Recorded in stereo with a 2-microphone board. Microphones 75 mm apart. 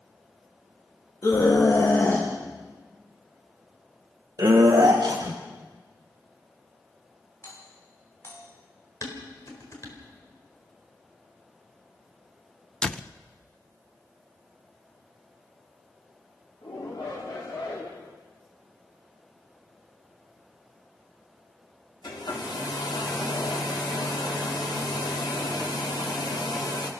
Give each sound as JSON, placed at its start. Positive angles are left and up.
{"t": 1.2, "sound": "a scream", "side_deg": 40, "distance_m": 3.0}
{"t": 7.4, "sound": "a doorbell", "side_deg": 40, "distance_m": 6.5}
{"t": 9.0, "sound": "dishes clattering", "side_deg": 40, "distance_m": 4.0}
{"t": 12.8, "sound": "a door slam", "side_deg": 10, "distance_m": 0.5}
{"t": 16.6, "sound": "a shout", "side_deg": 85, "distance_m": 4.0}
{"t": 22.0, "sound": "a hair dryer", "side_deg": 70, "distance_m": 3.5}